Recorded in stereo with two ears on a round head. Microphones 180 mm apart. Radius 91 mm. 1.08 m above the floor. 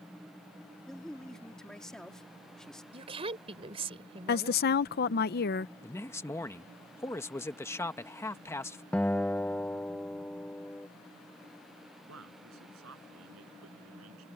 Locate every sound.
0.9 s a man speaking: 5° left (ahead or behind)
2.9 s a woman speaking: 30° right (ahead or behind)
4.3 s a woman speaking: 50° left (ahead or behind)
5.8 s a man speaking: 15° left (ahead or behind)
8.9 s a guitar: 5° left (ahead or behind)
12.1 s a man speaking: 75° right (ahead or behind)